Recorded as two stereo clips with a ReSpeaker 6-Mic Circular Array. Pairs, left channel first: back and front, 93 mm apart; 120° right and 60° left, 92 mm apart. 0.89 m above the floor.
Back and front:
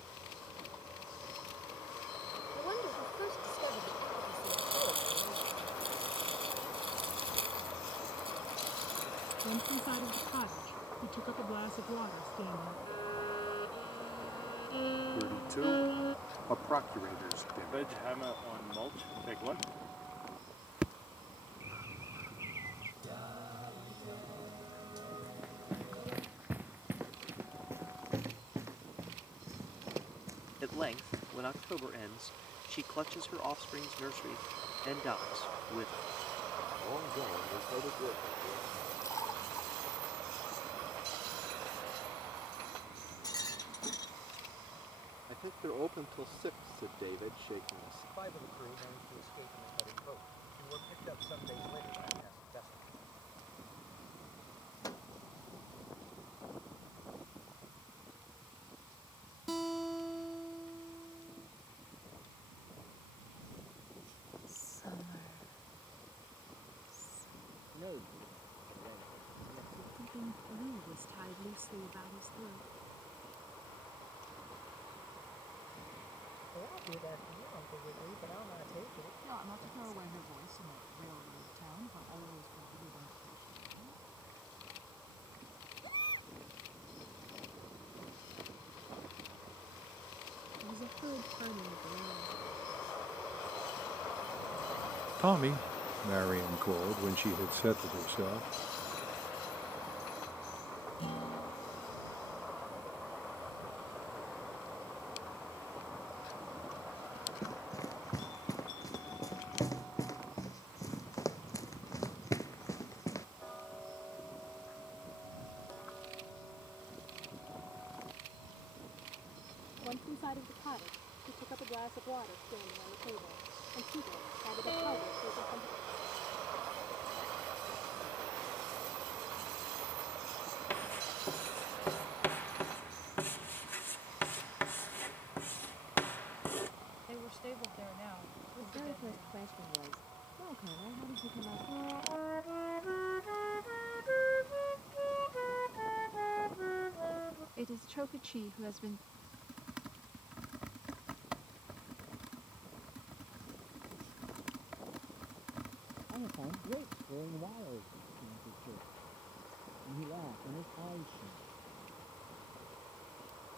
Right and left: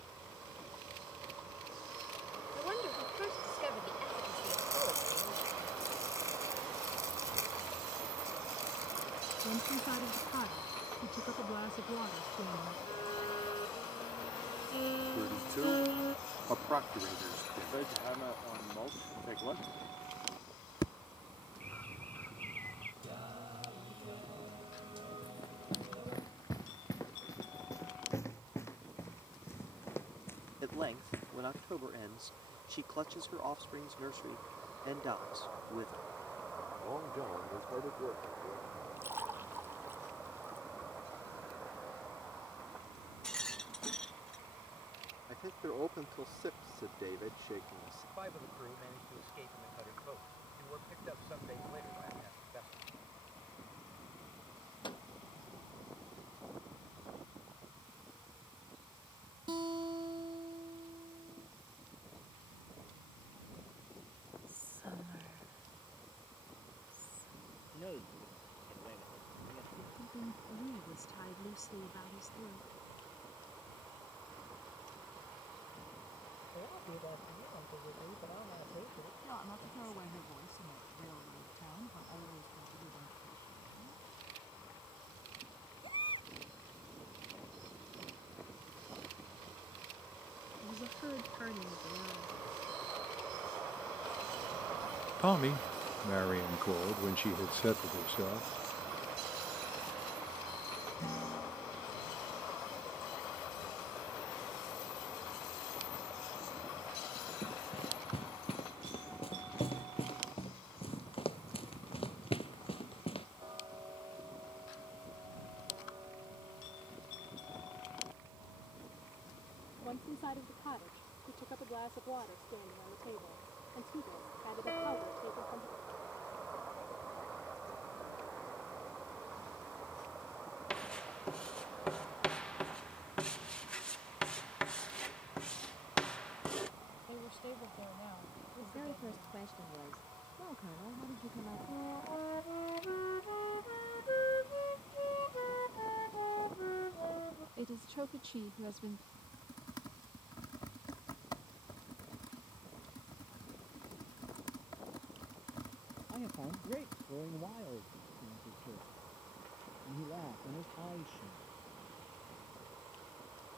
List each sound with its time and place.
2.5 s a woman speaking: 140° left
4.4 s chopping: 5° left
9.4 s a woman speaking: 155° right
12.9 s a violin: 150° right
15.2 s a man speaking: 125° left
17.7 s hammering: 75° right
21.6 s a bird: 50° right
23.0 s singing: 40° left
25.2 s running footsteps: 80° right; by 31.6 s 50° right
30.6 s a man speaking: 100° left
36.8 s a man speaking: straight ahead
39.0 s a splash: 125° left
43.2 s a rattle: 160° left
45.3 s a man speaking: 20° left
48.2 s a man speaking: 135° left
54.8 s a microwave: 135° right
59.5 s a guitar: 90° left
64.5 s whispering: 130° left
67.7 s a man speaking: 50° right
70.0 s a woman speaking: 65° right
76.5 s a man speaking: 125° right
79.2 s a woman speaking: 55° right
85.8 s a baby crying: 145° right
90.6 s a woman speaking: 20° right
95.2 s a man speaking: 55° right
101.0 s a guitar: straight behind
107.4 s running footsteps: 130° right; by 113.3 s 125° right
113.4 s ticking: 100° left
119.8 s a woman speaking: 150° right
124.7 s a piano: 175° left
130.7 s writing: straight behind
137.1 s a woman speaking: 95° right
138.6 s a woman speaking: 40° right
141.7 s a flute: 95° right
147.6 s a woman speaking: 80° left
149.1 s typing on a keyboard: 80° right
156.1 s a man speaking: 25° right